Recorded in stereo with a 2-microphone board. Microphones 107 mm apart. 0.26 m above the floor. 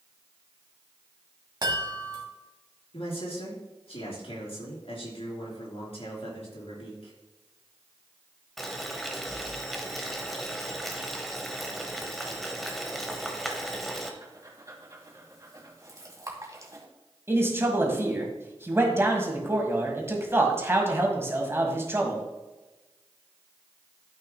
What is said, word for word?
My sister? She asked carelessly, as she drew one of her long tail feathers through her beak. In his trouble and fear, he went down into the courtyard and took thought how to help himself out of his trouble.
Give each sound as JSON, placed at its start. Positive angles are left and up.
{"t": 1.6, "sound": "a chime", "side_deg": -45, "distance_m": 2.0}
{"t": 2.9, "sound": "a man speaking", "side_deg": 65, "distance_m": 3.5}
{"t": 8.6, "sound": "boiling", "side_deg": 0, "distance_m": 1.2}
{"t": 14.2, "sound": "breathing", "side_deg": -30, "distance_m": 1.8}
{"t": 17.3, "sound": "a man speaking", "side_deg": -25, "distance_m": 1.8}